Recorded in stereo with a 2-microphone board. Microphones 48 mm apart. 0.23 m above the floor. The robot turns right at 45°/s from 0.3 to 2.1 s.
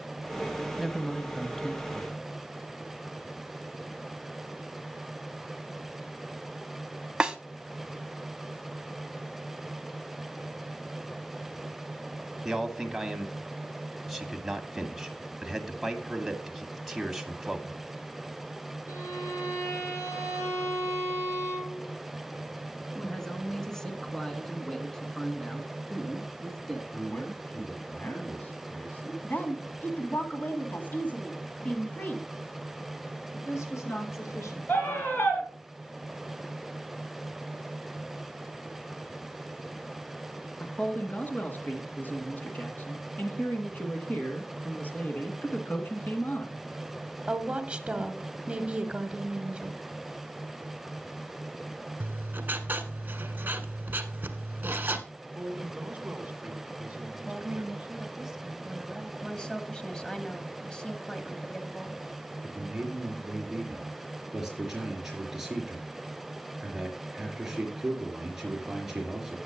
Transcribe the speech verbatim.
Never mind, Pumpkin. They all think I am... She could not finish, but had to bite her lip to keep the tears from flowing. She has only to sit quiet and wait to find out who is dead. And where she the planet. Then he could walk away with us easily, being free. This was not sufficient. Called in Goswell Street, resumed Mister Jackson, and hearing that you were here from this lady, took a coach and came on. A watchdog may be a guardian angel. Called in Goswell Street, resumed well, we didn't hear of this time. My selfishness, I know. It seemed quite unforgivable. But the maiden went away leaving, lest the giant should have deceived her, and that after she had killed the lion, she would find she had also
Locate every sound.
0.8 s a man speaking: 10° right, 1.4 m; by 2.1 s 50° left, 1.4 m
7.2 s a snare drum: 15° right (ahead or behind), 0.9 m
12.4 s a man speaking: 5° right (ahead or behind), 1.7 m
18.9 s a violin: 80° left, 4.5 m
22.9 s a man speaking: 10° left (ahead or behind), 2.5 m
26.9 s a man speaking: 40° left (ahead or behind), 2 m
29.2 s a woman speaking: 40° left (ahead or behind), 2 m
33.3 s a woman speaking: 80° left, 8 m
34.7 s a scream: 50° left (ahead or behind), 4 m
40.6 s a man speaking: 40° left (ahead or behind), 2.5 m
47.3 s a woman speaking: 25° right (ahead or behind), 1.0 m
52.0 s writing: 45° right (ahead or behind), 1.4 m
55.1 s a man speaking: 30° right (ahead or behind), 2 m
57.2 s a woman speaking: 10° right (ahead or behind), 1.5 m
59.2 s a woman speaking: 15° left (ahead or behind), 1.4 m
62.4 s a man speaking: 10° right (ahead or behind), 4 m